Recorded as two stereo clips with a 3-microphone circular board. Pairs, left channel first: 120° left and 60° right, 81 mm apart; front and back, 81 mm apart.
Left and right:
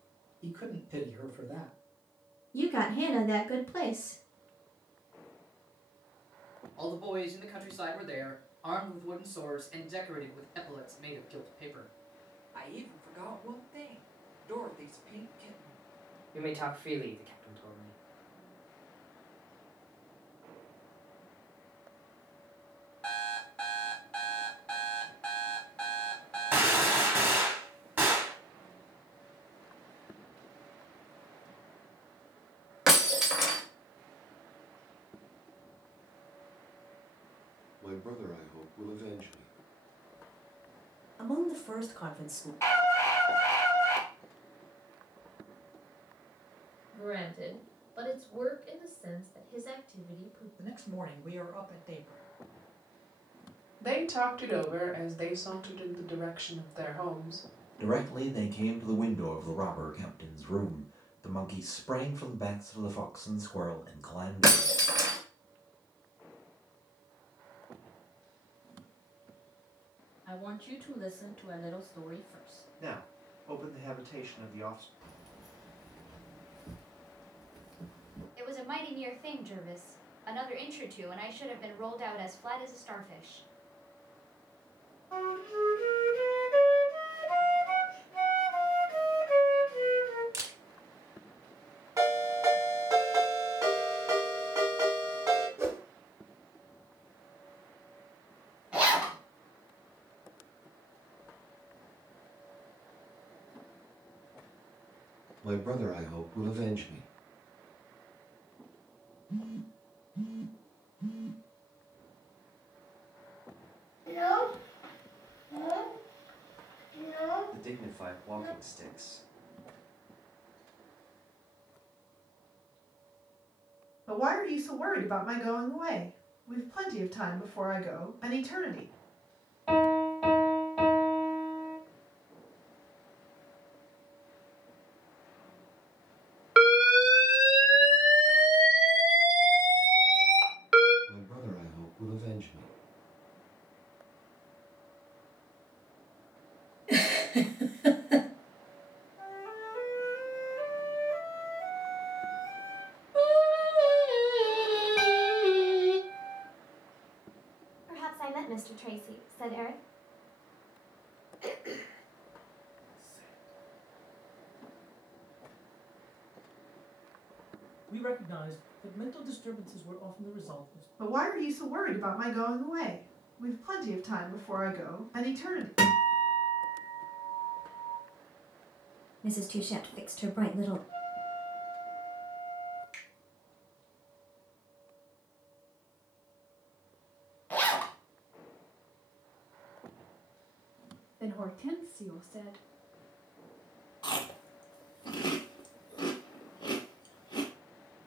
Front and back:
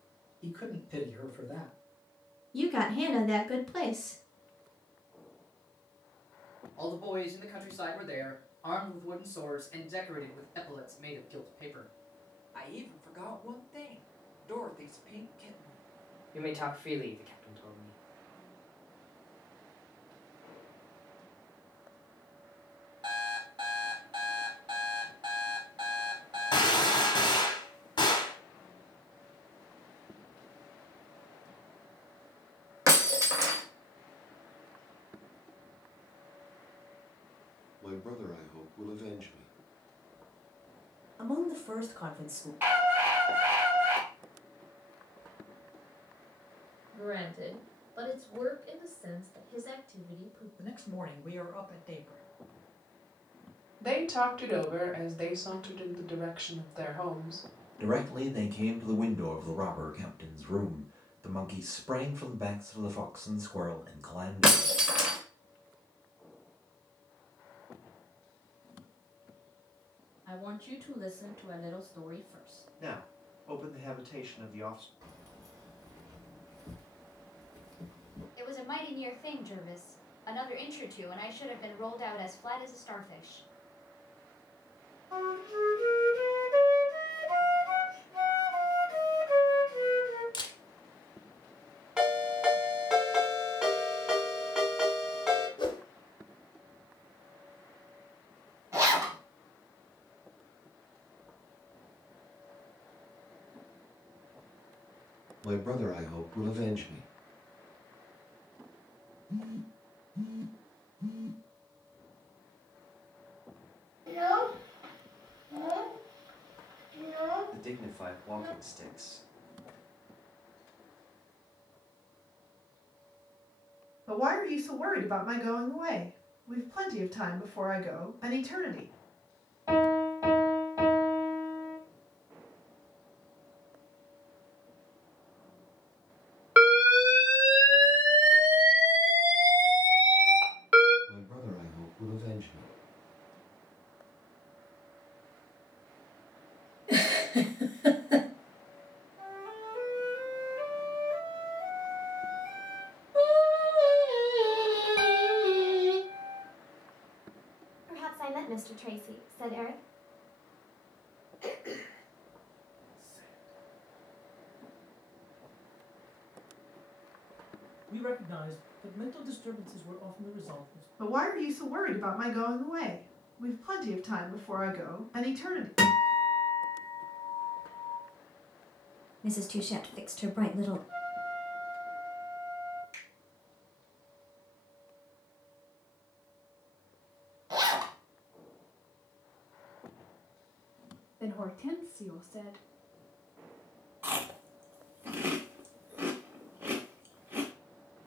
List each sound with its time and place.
0.4 s a man speaking: 80° right, 1.3 m
2.5 s a woman speaking: 85° left, 1.1 m
6.8 s a man speaking: 5° right, 1.4 m
12.5 s a woman speaking: 90° right, 1.3 m
16.3 s a man speaking: 105° right, 1.3 m
23.0 s an alarm clock: 165° right, 0.7 m
26.5 s a gunshot: 5° left, 0.8 m
32.9 s breaking glass: 145° right, 1.0 m
37.8 s a man speaking: 80° right, 0.9 m
41.2 s a woman speaking: 150° right, 1.1 m
42.6 s a scream: 140° left, 0.9 m
46.9 s a woman speaking: 130° right, 1.5 m
50.6 s a man speaking: 50° right, 1.1 m
53.8 s a woman speaking: 110° right, 1.9 m
57.8 s a man speaking: 145° left, 1.2 m
64.4 s breaking glass: 100° right, 1.7 m
70.2 s a woman speaking: 170° right, 1.9 m
72.8 s a man speaking: 95° right, 1.5 m
75.0 s keys jangling: 145° right, 1.1 m
78.4 s a woman speaking: 10° right, 1.2 m
85.1 s a flute: 170° right, 1.0 m
90.3 s a camera shutter: 10° right, 0.7 m
92.0 s a ringtone: 100° right, 1.6 m
95.6 s a whoosh: 5° right, 0.6 m
98.7 s a zipper: 135° right, 1.1 m
105.4 s a man speaking: 90° right, 1.6 m
109.3 s a phone buzzing: 135° right, 0.9 m
114.1 s a child speaking: 160° left, 1.1 m
117.5 s a man speaking: 95° right, 1.3 m
124.1 s a woman speaking: 160° right, 2 m
129.7 s a piano: 155° right, 2 m
136.6 s an alarm: 130° right, 0.9 m
141.1 s a man speaking: 165° right, 2 m
146.9 s a giggle: 155° right, 1.4 m
149.2 s a flute: 170° left, 0.7 m
153.1 s singing: 140° right, 1.3 m
155.0 s a piano: 150° right, 0.8 m
157.9 s a woman speaking: 170° right, 1.6 m
161.4 s throat clearing: 30° right, 0.9 m
163.0 s whispering: 160° left, 1.1 m
167.9 s a man speaking: 145° left, 1.3 m
171.0 s a woman speaking: 105° right, 2 m
175.8 s a guitar: 80° right, 1.5 m
179.2 s a woman speaking: 70° left, 0.8 m
180.9 s a trumpet: 145° left, 1.6 m
182.9 s a finger snap: 140° right, 1.1 m
187.5 s a zipper: straight behind, 0.5 m
191.2 s a woman speaking: 45° right, 1.4 m
194.0 s chewing: 120° left, 0.5 m